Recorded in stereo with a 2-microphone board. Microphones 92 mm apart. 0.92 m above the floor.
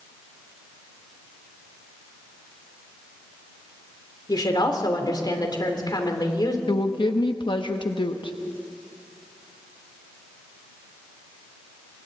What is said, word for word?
You should also understand the terms commonly used. It will give me pleasure to do it.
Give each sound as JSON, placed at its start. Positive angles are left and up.
{"t": 4.3, "sound": "a woman speaking", "side_deg": 50, "distance_m": 3.0}
{"t": 6.7, "sound": "a woman speaking", "side_deg": 65, "distance_m": 1.0}